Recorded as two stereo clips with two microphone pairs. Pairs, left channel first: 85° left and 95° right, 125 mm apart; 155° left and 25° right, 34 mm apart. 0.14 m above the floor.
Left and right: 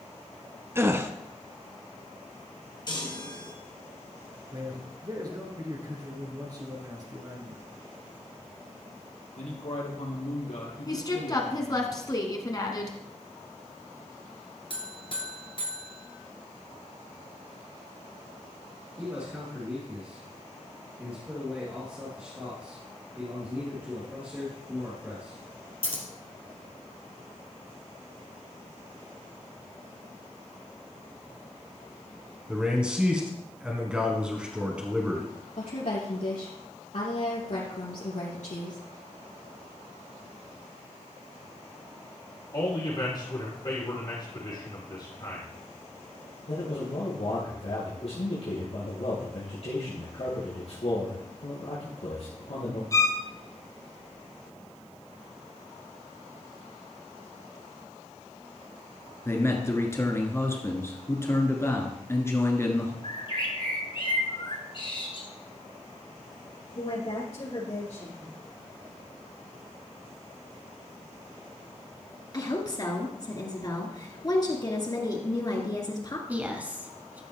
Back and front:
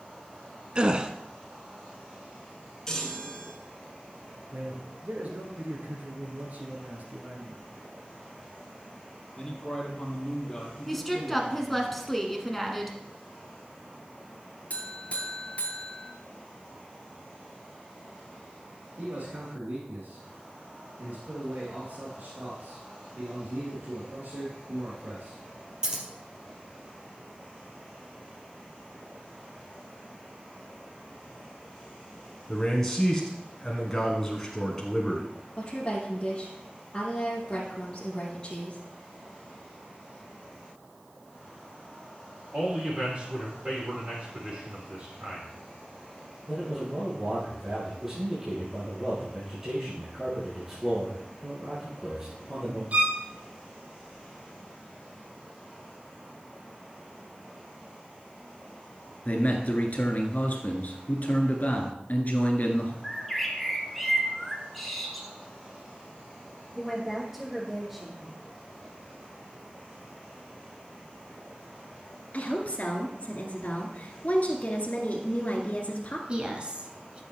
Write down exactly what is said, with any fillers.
Man, there is no prettier country than once you went past the land. Then he cried upon the moon god. He stripped up his left sleeve and added, he must conquer weakness, and has put away all selfish thoughts. He belongs neither to oppressor nor oppressed. The rain ceased, and the god was restored to liberty. Butter a baking dish, add a layer of breadcrumbs and grated cheese. All the events would have favored an expedition of this kind. But it was a well-watered valley, was indicated by the wealth of vegetation that carpeted its floor, and rocky cliffs on the north. They met the returning husbands, who turned about and joined in the... He went back to her bedchamber. I hope so, said Isabel. One should get as many new ideas as possible. Yes.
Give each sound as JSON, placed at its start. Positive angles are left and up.
{"t": 0.8, "sound": "a gasp", "azimuth_deg": -50, "distance_m": 0.7}
{"t": 2.9, "sound": "a chime", "azimuth_deg": 100, "distance_m": 1.8}
{"t": 4.5, "sound": "a man speaking", "azimuth_deg": -40, "distance_m": 2.0}
{"t": 9.4, "sound": "a man speaking", "azimuth_deg": 90, "distance_m": 4.0}
{"t": 10.9, "sound": "a woman speaking", "azimuth_deg": 75, "distance_m": 1.4}
{"t": 14.7, "sound": "a buzzer", "azimuth_deg": 120, "distance_m": 1.6}
{"t": 19.0, "sound": "a man speaking", "azimuth_deg": -20, "distance_m": 3.5}
{"t": 25.8, "sound": "scissors", "azimuth_deg": 45, "distance_m": 3.0}
{"t": 32.5, "sound": "a man speaking", "azimuth_deg": -155, "distance_m": 1.5}
{"t": 35.6, "sound": "a woman speaking", "azimuth_deg": 95, "distance_m": 4.0}
{"t": 42.5, "sound": "a man speaking", "azimuth_deg": 30, "distance_m": 5.5}
{"t": 46.5, "sound": "a man speaking", "azimuth_deg": 50, "distance_m": 3.5}
{"t": 52.9, "sound": "a violin", "azimuth_deg": 20, "distance_m": 1.0}
{"t": 59.2, "sound": "a man speaking", "azimuth_deg": 150, "distance_m": 1.8}
{"t": 63.0, "sound": "a bird", "azimuth_deg": 70, "distance_m": 1.9}
{"t": 66.8, "sound": "a woman speaking", "azimuth_deg": 50, "distance_m": 5.0}
{"t": 72.3, "sound": "a woman speaking", "azimuth_deg": 135, "distance_m": 2.0}
{"t": 76.3, "sound": "a woman speaking", "azimuth_deg": -30, "distance_m": 1.5}